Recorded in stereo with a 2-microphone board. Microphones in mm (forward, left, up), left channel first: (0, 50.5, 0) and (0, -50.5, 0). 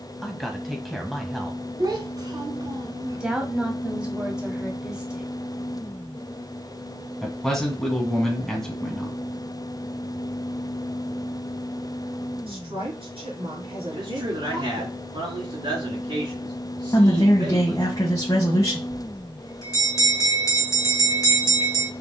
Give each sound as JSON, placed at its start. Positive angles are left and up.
{"t": 0.2, "sound": "a man speaking", "side_deg": 0, "distance_m": 1.3}
{"t": 1.8, "sound": "a child speaking", "side_deg": -45, "distance_m": 1.1}
{"t": 3.1, "sound": "a woman speaking", "side_deg": -10, "distance_m": 0.9}
{"t": 7.2, "sound": "a man speaking", "side_deg": 5, "distance_m": 1.9}
{"t": 12.5, "sound": "a woman speaking", "side_deg": -70, "distance_m": 3.0}
{"t": 13.9, "sound": "a man speaking", "side_deg": -60, "distance_m": 2.5}
{"t": 16.9, "sound": "a woman speaking", "side_deg": 35, "distance_m": 1.3}
{"t": 18.9, "sound": "a bell", "side_deg": 35, "distance_m": 1.3}